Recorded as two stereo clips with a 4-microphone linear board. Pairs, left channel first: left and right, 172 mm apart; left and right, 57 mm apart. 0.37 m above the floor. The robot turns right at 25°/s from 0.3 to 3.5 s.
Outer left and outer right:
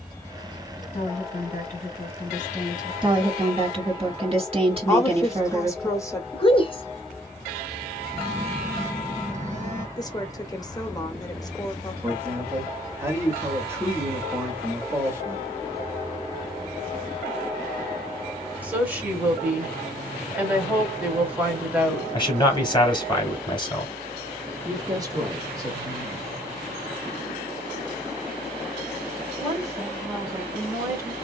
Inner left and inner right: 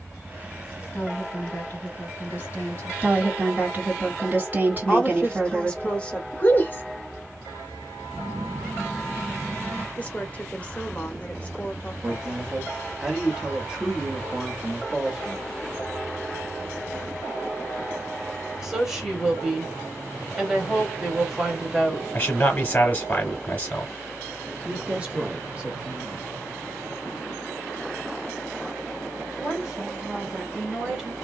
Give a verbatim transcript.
However, he came back to Hippo and disdained to, However, he came back to Hippo and disdained to make any further requests. This work took him so long that it was four o'clock. For example, how do you tell a true unicorn from a false one? So she will be, and I hope they will find it out. I should not be satisfied with myself. He's just right, such things. One thing, however, annoyed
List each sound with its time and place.
0.9 s a woman speaking: 80° left, 1.4 m; by 2.9 s 130° left, 1.4 m
3.0 s a woman speaking: 25° right (ahead or behind), 2 m; by 5.9 s 35° right (ahead or behind), 2 m
4.9 s a woman speaking: 20° left (ahead or behind), 1.0 m
6.3 s a woman speaking: 30° left (ahead or behind), 1.0 m
8.1 s a phone buzzing: 45° right (ahead or behind), 1.1 m
10.0 s a woman speaking: 20° left (ahead or behind), 0.9 m
12.0 s a man speaking: 15° right (ahead or behind), 1.2 m
18.6 s a woman speaking: 10° right (ahead or behind), 1.5 m
22.1 s a man speaking: 25° left (ahead or behind), 1.0 m
24.6 s a woman speaking: 20° right (ahead or behind), 0.9 m
29.4 s a woman speaking: 15° right (ahead or behind), 1.5 m